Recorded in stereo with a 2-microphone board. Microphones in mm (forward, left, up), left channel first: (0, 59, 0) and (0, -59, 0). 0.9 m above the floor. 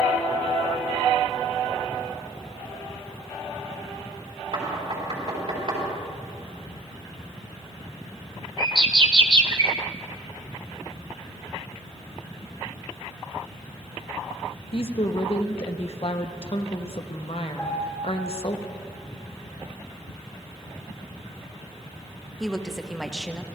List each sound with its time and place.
4.5 s knocking: 60° right (ahead or behind), 5 m
8.6 s a bird: 45° right (ahead or behind), 1.0 m
14.7 s a woman speaking: 55° left (ahead or behind), 1.0 m
17.6 s a piano: 15° left (ahead or behind), 4 m
22.4 s a woman speaking: centre (ahead or behind), 0.9 m